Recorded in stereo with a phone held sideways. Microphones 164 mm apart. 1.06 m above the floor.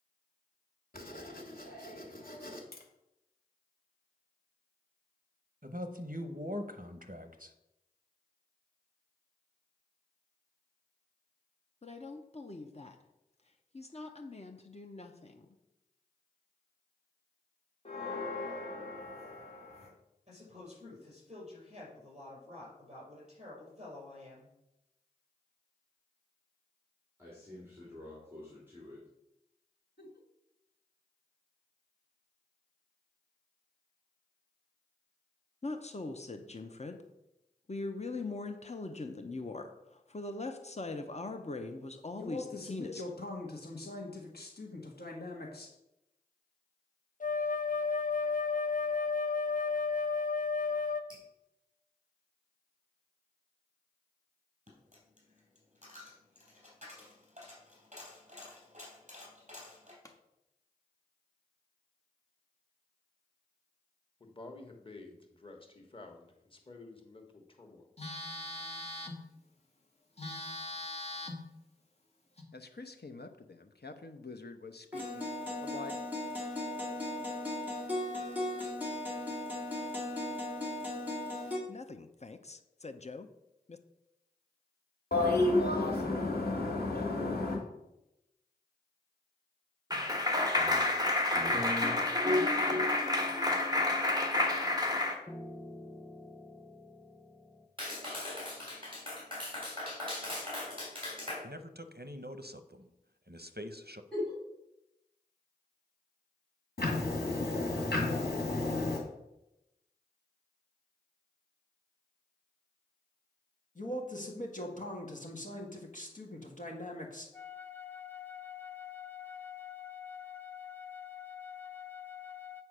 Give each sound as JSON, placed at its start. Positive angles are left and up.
{"t": 0.9, "sound": "writing", "side_deg": 65, "distance_m": 1.5}
{"t": 2.7, "sound": "tapping", "side_deg": 70, "distance_m": 1.0}
{"t": 5.6, "sound": "a man speaking", "side_deg": -55, "distance_m": 0.9}
{"t": 11.8, "sound": "a woman speaking", "side_deg": 40, "distance_m": 0.7}
{"t": 17.9, "sound": "a bell", "side_deg": 40, "distance_m": 2.0}
{"t": 20.3, "sound": "a man speaking", "side_deg": -40, "distance_m": 5.0}
{"t": 27.2, "sound": "a man speaking", "side_deg": -15, "distance_m": 2.0}
{"t": 30.0, "sound": "a giggle", "side_deg": 80, "distance_m": 1.9}
{"t": 35.6, "sound": "a woman speaking", "side_deg": 40, "distance_m": 0.7}
{"t": 42.2, "sound": "a man speaking", "side_deg": 75, "distance_m": 1.4}
{"t": 47.2, "sound": "a flute", "side_deg": 55, "distance_m": 0.7}
{"t": 51.1, "sound": "dripping", "side_deg": -25, "distance_m": 4.0}
{"t": 54.7, "sound": "a dropped coin", "side_deg": -45, "distance_m": 3.5}
{"t": 60.0, "sound": "a pop", "side_deg": 20, "distance_m": 0.9}
{"t": 64.2, "sound": "a man speaking", "side_deg": 35, "distance_m": 1.3}
{"t": 68.0, "sound": "a phone buzzing", "side_deg": 40, "distance_m": 1.3}
{"t": 72.5, "sound": "a man speaking", "side_deg": 80, "distance_m": 0.8}
{"t": 74.9, "sound": "a guitar", "side_deg": -10, "distance_m": 2.0}
{"t": 81.7, "sound": "a man speaking", "side_deg": 40, "distance_m": 0.6}
{"t": 85.1, "sound": "a toilet flushing", "side_deg": 75, "distance_m": 2.0}
{"t": 89.9, "sound": "a clap", "side_deg": -25, "distance_m": 1.1}
{"t": 95.3, "sound": "a piano", "side_deg": 15, "distance_m": 1.0}
{"t": 97.8, "sound": "a clap", "side_deg": -30, "distance_m": 3.5}
{"t": 101.4, "sound": "a man speaking", "side_deg": -75, "distance_m": 0.6}
{"t": 104.1, "sound": "a giggle", "side_deg": 5, "distance_m": 5.0}
{"t": 106.8, "sound": "ticking", "side_deg": 75, "distance_m": 2.0}
{"t": 113.8, "sound": "a man speaking", "side_deg": 50, "distance_m": 1.8}
{"t": 117.3, "sound": "a flute", "side_deg": 10, "distance_m": 0.6}